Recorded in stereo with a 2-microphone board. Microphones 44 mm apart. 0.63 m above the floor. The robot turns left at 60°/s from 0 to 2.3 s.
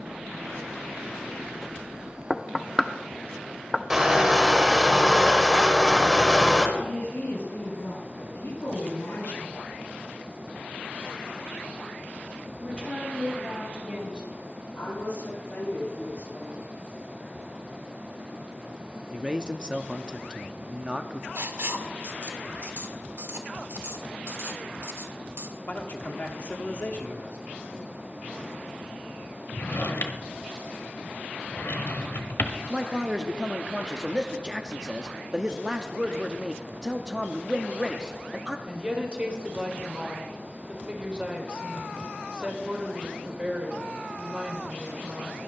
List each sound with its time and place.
2.3 s knocking: 5° left (ahead or behind), 0.5 m
3.9 s crushing: 10° right (ahead or behind), 2.5 m
6.8 s a woman speaking: 70° left (ahead or behind), 7.5 m
12.6 s a woman speaking: 25° right (ahead or behind), 5.5 m
14.8 s a woman speaking: 70° left (ahead or behind), 8 m
19.1 s a man speaking: 20° right (ahead or behind), 0.8 m
21.4 s writing: 60° right (ahead or behind), 1.2 m
25.7 s a man speaking: 45° left (ahead or behind), 1.3 m
29.5 s a drawer: 60° left (ahead or behind), 1.1 m
32.7 s a man speaking: 15° right (ahead or behind), 0.8 m
38.7 s a woman speaking: 25° right (ahead or behind), 3 m